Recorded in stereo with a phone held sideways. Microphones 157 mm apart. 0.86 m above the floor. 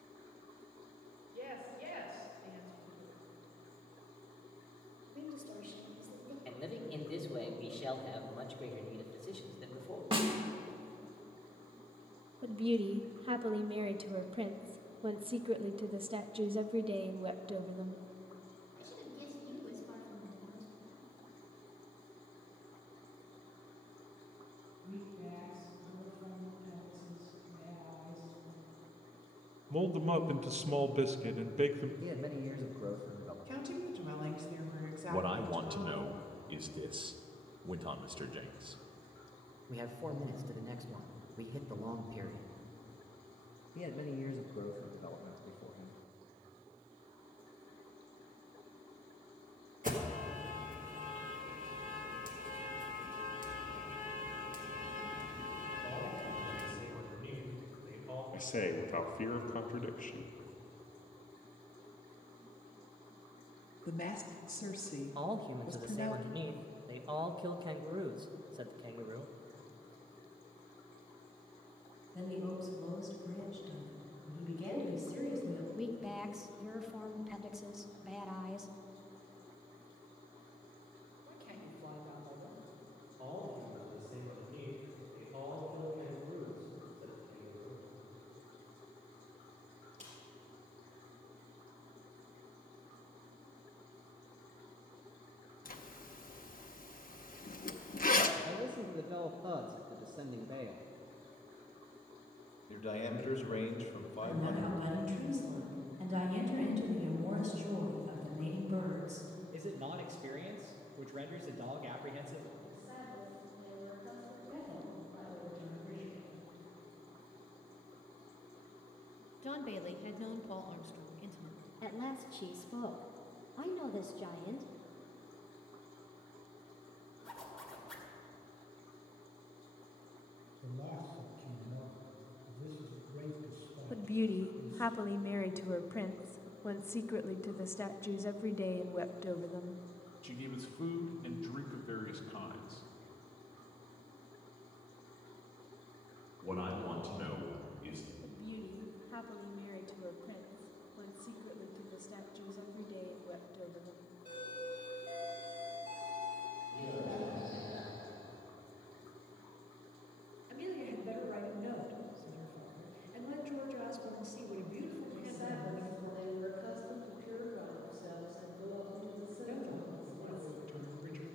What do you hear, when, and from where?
1.3 s a woman speaking: 80° right, 3.5 m
5.1 s a woman speaking: 65° right (ahead or behind), 3 m
6.5 s a man speaking: centre (ahead or behind), 2 m
10.1 s a snare drum: 35° right (ahead or behind), 1.3 m
12.4 s a woman speaking: 35° right (ahead or behind), 0.6 m
18.8 s a woman speaking: 10° left (ahead or behind), 3 m
24.8 s a woman speaking: 50° right (ahead or behind), 4.5 m
29.7 s a man speaking: 45° right (ahead or behind), 0.6 m
32.0 s a man speaking: 25° right (ahead or behind), 0.7 m
33.5 s a woman speaking: 30° right (ahead or behind), 2 m
35.1 s a man speaking: 30° right (ahead or behind), 0.6 m
39.7 s a man speaking: 20° right (ahead or behind), 0.9 m
43.8 s a man speaking: 55° left (ahead or behind), 0.6 m
49.8 s an alarm: 60° right (ahead or behind), 1.6 m
55.8 s a man speaking: 15° right (ahead or behind), 3.5 m
58.3 s a man speaking: 55° left (ahead or behind), 0.7 m
63.9 s a woman speaking: 55° left (ahead or behind), 0.8 m
65.2 s a man speaking: 30° right (ahead or behind), 0.6 m
72.1 s a woman speaking: centre (ahead or behind), 4 m
75.7 s a woman speaking: centre (ahead or behind), 1.0 m
81.2 s a man speaking: 75° right (ahead or behind), 2.5 m
83.2 s a man speaking: 45° right (ahead or behind), 2 m
90.0 s a snare drum: 45° right (ahead or behind), 4.5 m
95.7 s a zipper: 65° left (ahead or behind), 0.7 m
98.4 s a man speaking: 30° right (ahead or behind), 0.6 m
102.7 s a man speaking: 50° left (ahead or behind), 1.2 m
104.2 s a woman speaking: 45° right (ahead or behind), 3 m
109.5 s a man speaking: 45° right (ahead or behind), 0.8 m
112.6 s a woman speaking: 30° right (ahead or behind), 3 m
114.5 s a woman speaking: 5° right (ahead or behind), 4.5 m
119.4 s a woman speaking: 45° left (ahead or behind), 0.8 m
121.8 s a woman speaking: 30° left (ahead or behind), 0.6 m
127.2 s a zipper: centre (ahead or behind), 1.9 m
130.6 s a man speaking: 65° right (ahead or behind), 3 m
133.9 s a woman speaking: 15° left (ahead or behind), 0.6 m
140.2 s a man speaking: 40° left (ahead or behind), 1.0 m
146.4 s a man speaking: 15° right (ahead or behind), 1.7 m
148.2 s a woman speaking: 30° left (ahead or behind), 1.0 m
154.2 s a doorbell: 60° right (ahead or behind), 4.5 m
160.5 s a woman speaking: 60° right (ahead or behind), 2 m
165.1 s a woman speaking: 70° right (ahead or behind), 2.5 m
169.5 s a woman speaking: 80° right, 2.5 m